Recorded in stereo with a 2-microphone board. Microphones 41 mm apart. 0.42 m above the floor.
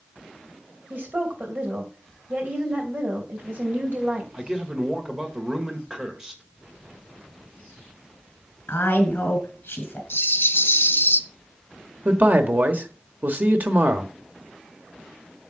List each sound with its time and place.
0.9 s a woman speaking: 50° right (ahead or behind), 2.5 m
4.3 s a man speaking: 20° right (ahead or behind), 1.6 m
8.7 s a woman speaking: 55° left (ahead or behind), 4 m
10.1 s a rattle: 75° left (ahead or behind), 0.8 m
12.1 s a man speaking: 50° right (ahead or behind), 1.1 m